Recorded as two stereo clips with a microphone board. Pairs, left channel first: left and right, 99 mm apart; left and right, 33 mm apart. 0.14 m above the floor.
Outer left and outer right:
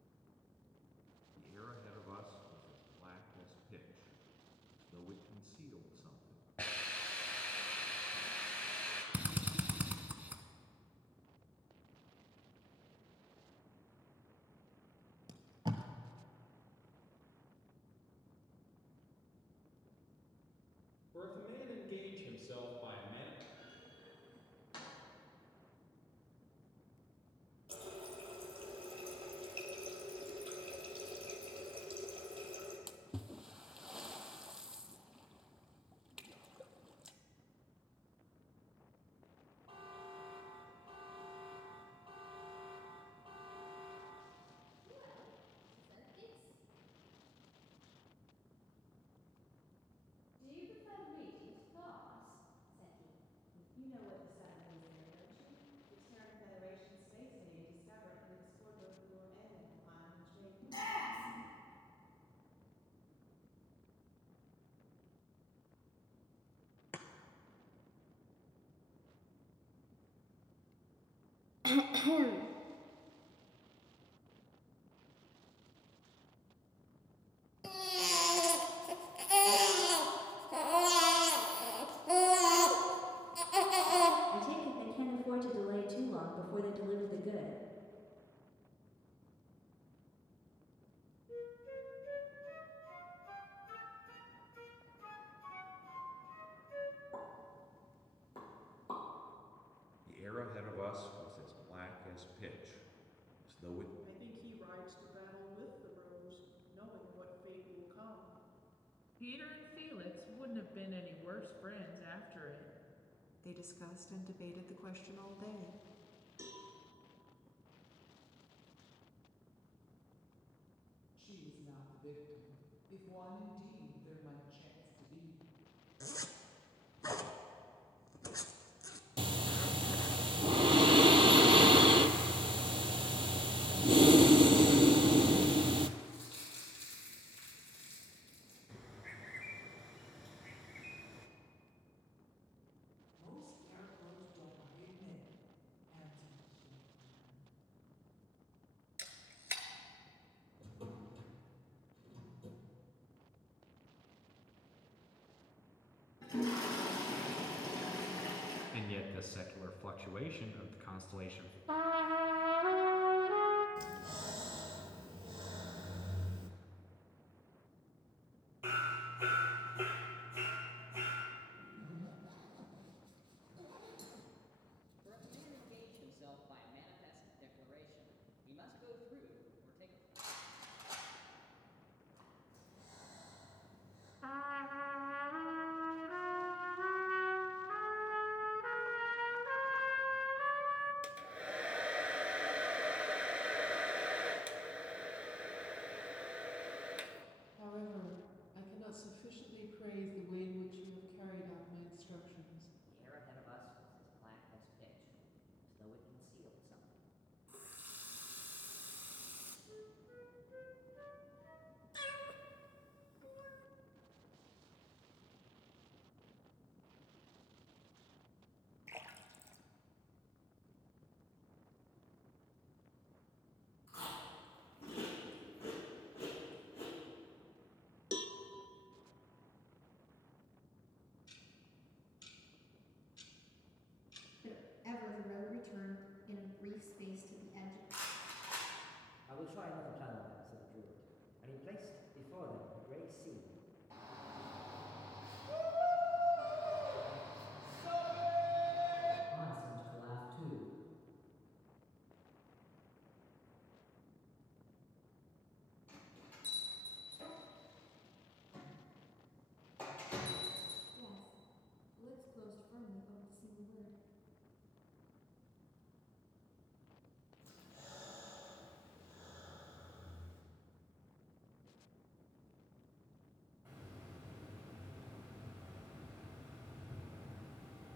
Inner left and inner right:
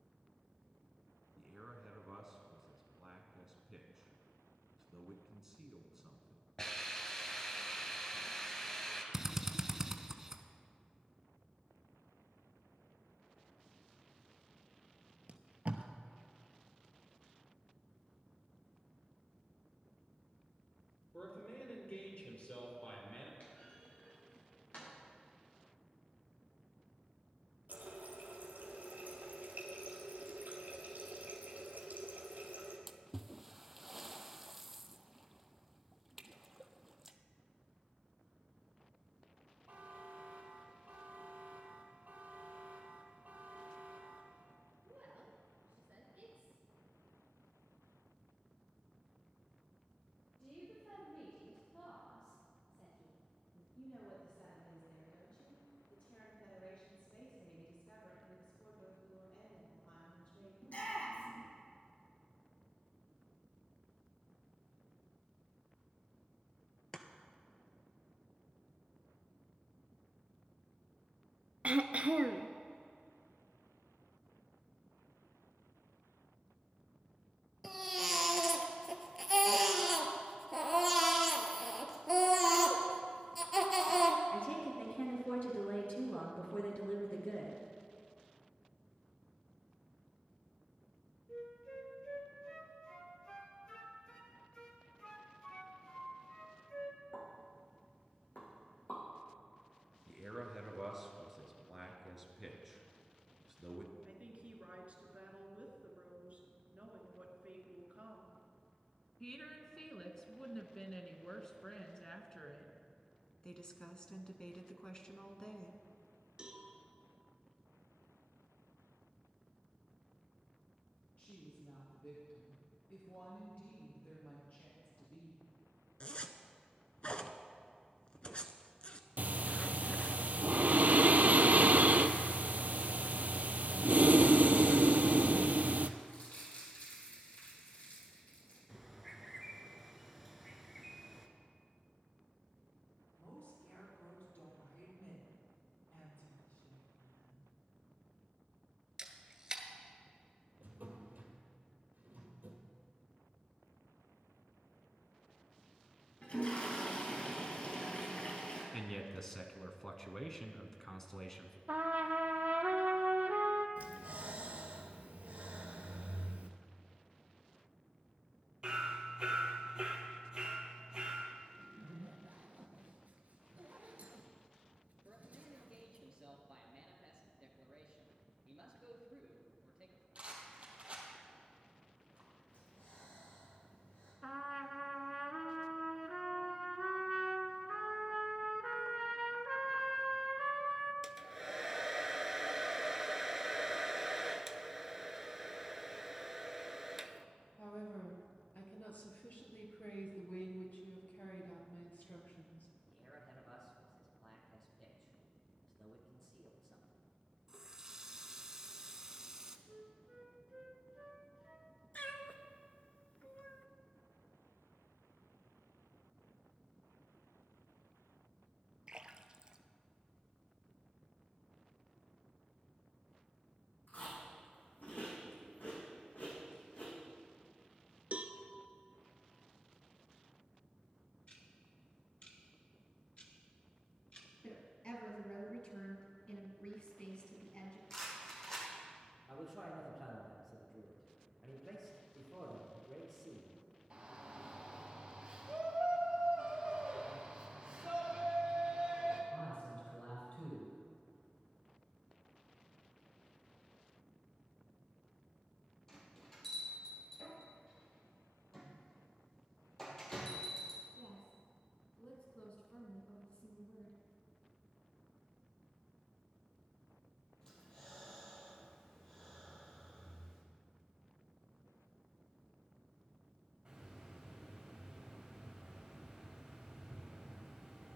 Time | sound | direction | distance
1.4 | a man speaking | 15° right (ahead or behind) | 1.1 m
6.6 | a hiss | 20° left (ahead or behind) | 2 m
9.1 | a drill | 15° right (ahead or behind) | 0.8 m
15.3 | tape being pulled | 50° right (ahead or behind) | 1.0 m
21.1 | a man speaking | 50° left (ahead or behind) | 4 m
23.4 | a clunk | 55° left (ahead or behind) | 5 m
27.7 | a running tap | 70° right (ahead or behind) | 2.0 m
32.9 | a splash | 5° right (ahead or behind) | 0.7 m
39.7 | a buzzer | 65° right (ahead or behind) | 2.0 m
44.8 | a woman speaking | 45° right (ahead or behind) | 2.5 m
50.4 | a woman speaking | 40° left (ahead or behind) | 3.5 m
53.8 | a woman speaking | 60° left (ahead or behind) | 4.5 m
60.6 | a shout | 50° left (ahead or behind) | 5.5 m
66.9 | chopping | 20° left (ahead or behind) | 0.9 m
71.6 | throat clearing | 45° right (ahead or behind) | 0.6 m
77.6 | a baby crying | centre (ahead or behind) | 1.3 m
84.3 | a woman speaking | 50° left (ahead or behind) | 2.5 m
91.3 | a flute | 30° left (ahead or behind) | 2 m
97.1 | a pop | 60° left (ahead or behind) | 4.5 m
100.1 | a man speaking | centre (ahead or behind) | 2 m
104.0 | a woman speaking | 45° right (ahead or behind) | 2 m
109.2 | a woman speaking | 20° left (ahead or behind) | 1.3 m
113.4 | a woman speaking | 25° left (ahead or behind) | 1.2 m
116.4 | a cowbell | 30° right (ahead or behind) | 1.9 m
121.2 | a woman speaking | 60° left (ahead or behind) | 3 m
126.0 | a zipper | 40° left (ahead or behind) | 0.7 m
129.2 | breathing | 65° right (ahead or behind) | 0.6 m
136.0 | crumpling | 70° left (ahead or behind) | 4.5 m
138.7 | a bird | centre (ahead or behind) | 1.4 m
143.2 | a woman speaking | 65° left (ahead or behind) | 5.5 m
149.0 | a camera shutter | 25° right (ahead or behind) | 1.5 m
150.6 | a drawer | 70° right (ahead or behind) | 2.5 m
156.2 | a toilet flushing | 45° left (ahead or behind) | 4 m
158.7 | a man speaking | 15° left (ahead or behind) | 1.1 m
161.7 | a trumpet | 55° right (ahead or behind) | 0.8 m
163.8 | breathing | 60° right (ahead or behind) | 1.0 m
168.6 | hammering | 25° right (ahead or behind) | 2 m
171.5 | a zipper | 55° right (ahead or behind) | 1.4 m
175.1 | a man speaking | 25° right (ahead or behind) | 2.5 m
180.2 | a rattle | 35° right (ahead or behind) | 3 m
182.5 | breathing | 80° left | 5.5 m
184.2 | a trumpet | 5° right (ahead or behind) | 0.7 m
191.0 | a hair dryer | 15° right (ahead or behind) | 0.5 m
197.6 | a woman speaking | 65° left (ahead or behind) | 2.5 m
202.9 | a man speaking | 15° left (ahead or behind) | 4 m
207.5 | a running tap | 20° right (ahead or behind) | 0.7 m
209.7 | a flute | 20° right (ahead or behind) | 2.0 m
211.9 | a cat meowing | 50° left (ahead or behind) | 0.8 m
218.9 | a splash | 25° right (ahead or behind) | 0.7 m
223.9 | chewing | 80° left | 4.5 m
228.1 | a cowbell | 55° right (ahead or behind) | 0.8 m
231.3 | ticking | 45° left (ahead or behind) | 1.7 m
234.4 | a woman speaking | 35° left (ahead or behind) | 3 m
237.9 | a rattle | 20° left (ahead or behind) | 4.5 m
239.3 | a man speaking | 5° left (ahead or behind) | 3 m
243.9 | a shout | 25° right (ahead or behind) | 3 m
249.3 | a man speaking | 55° left (ahead or behind) | 5 m
255.9 | a bell | 15° left (ahead or behind) | 3.5 m
261.0 | a woman speaking | 45° left (ahead or behind) | 4 m
267.4 | breathing | 25° left (ahead or behind) | 3.5 m
273.6 | a hiss | 20° right (ahead or behind) | 5.5 m